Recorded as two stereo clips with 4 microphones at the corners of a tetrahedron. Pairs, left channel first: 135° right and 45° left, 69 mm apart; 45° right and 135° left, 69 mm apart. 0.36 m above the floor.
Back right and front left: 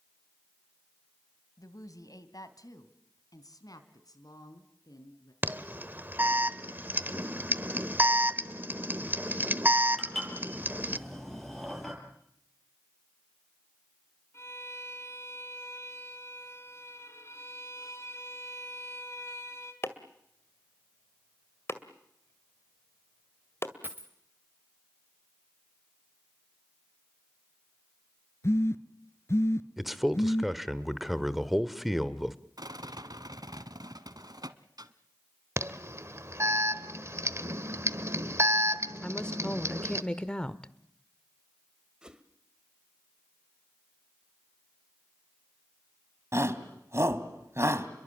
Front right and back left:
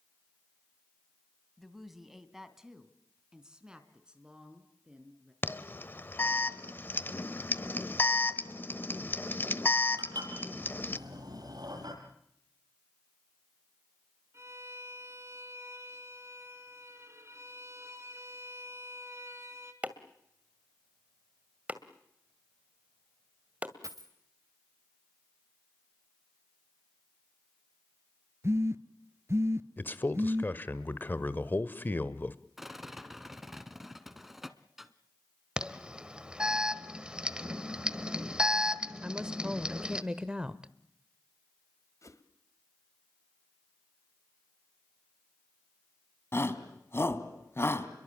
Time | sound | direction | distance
1.6 | a woman speaking | 135° right | 2.0 m
5.4 | an alarm | 5° right | 1.0 m
10.0 | dishes clattering | 140° left | 7.5 m
14.3 | a violin | straight behind | 3.5 m
19.8 | chopping | 165° right | 2 m
23.8 | a dropped coin | 105° left | 2.5 m
28.4 | a phone buzzing | straight behind | 1.0 m
29.8 | a man speaking | 40° right | 1.1 m
32.6 | a rattle | 50° left | 1.2 m
35.6 | an alarm | 65° left | 1.3 m
39.0 | a woman speaking | 175° right | 1.1 m
42.0 | a whoosh | 30° right | 1.6 m
46.3 | a shout | 5° left | 2.5 m